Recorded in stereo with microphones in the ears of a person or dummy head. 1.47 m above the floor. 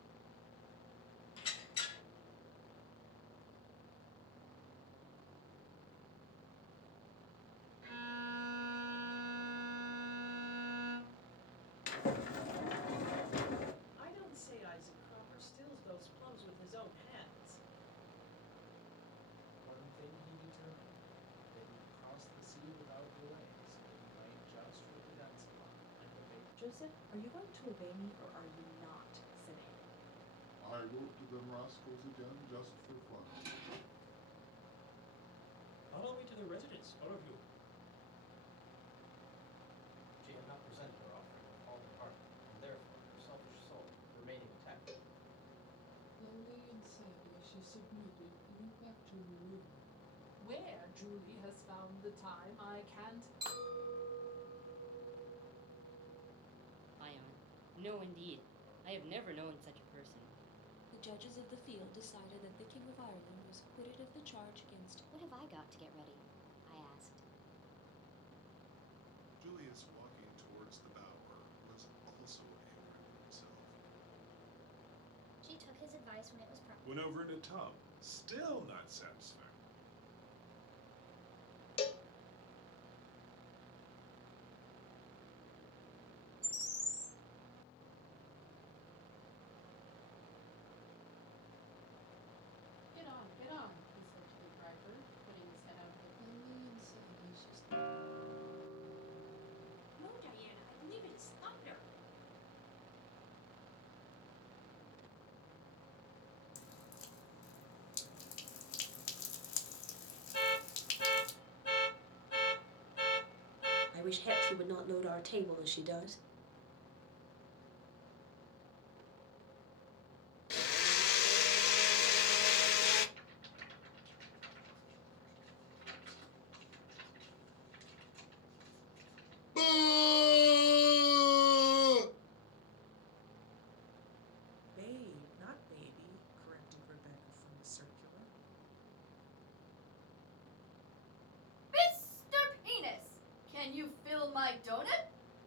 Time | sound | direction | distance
1.4 | a squeak | 30° left (ahead or behind) | 0.5 m
7.8 | a violin | 55° right (ahead or behind) | 1.2 m
11.9 | a sliding door | 45° left (ahead or behind) | 0.8 m
14.0 | a woman speaking | 40° left (ahead or behind) | 1.4 m
19.6 | a man speaking | centre (ahead or behind) | 2 m
26.6 | a woman speaking | 15° left (ahead or behind) | 0.8 m
30.6 | a man speaking | 10° right (ahead or behind) | 2.5 m
33.2 | a drawer | 30° right (ahead or behind) | 1.0 m
35.9 | a man speaking | 65° left (ahead or behind) | 1.1 m
40.2 | a man speaking | 25° left (ahead or behind) | 2.5 m
44.9 | a cowbell | 5° right (ahead or behind) | 1.5 m
46.2 | a woman speaking | 50° left (ahead or behind) | 1.4 m
50.4 | a woman speaking | 5° right (ahead or behind) | 1.4 m
53.4 | a clink | 30° right (ahead or behind) | 2 m
57.0 | a man speaking | 40° right (ahead or behind) | 0.7 m
60.9 | a woman speaking | 45° left (ahead or behind) | 0.8 m
65.1 | a woman speaking | 5° right (ahead or behind) | 0.6 m
69.4 | a man speaking | 60° right (ahead or behind) | 0.8 m
75.4 | a woman speaking | 40° right (ahead or behind) | 1.5 m
76.8 | a man speaking | 75° right (ahead or behind) | 0.8 m
81.8 | a cowbell | 35° left (ahead or behind) | 0.7 m
86.4 | a bird | 5° left (ahead or behind) | 1.6 m
92.9 | a woman speaking | 15° left (ahead or behind) | 1.9 m
96.2 | a woman speaking | 20° right (ahead or behind) | 2 m
97.7 | a guitar | 70° left (ahead or behind) | 0.7 m
100.0 | a woman speaking | 50° left (ahead or behind) | 1.0 m
106.5 | dripping | 65° left (ahead or behind) | 0.8 m
110.3 | an alarm | 30° left (ahead or behind) | 2.5 m
113.9 | a woman speaking | 70° right (ahead or behind) | 0.9 m
120.5 | a blender | 60° left (ahead or behind) | 0.5 m
123.2 | a rattle | 30° right (ahead or behind) | 1.4 m
129.6 | a scream | 60° left (ahead or behind) | 0.7 m
134.8 | a woman speaking | 60° right (ahead or behind) | 0.7 m
141.7 | a shout | 15° right (ahead or behind) | 2.5 m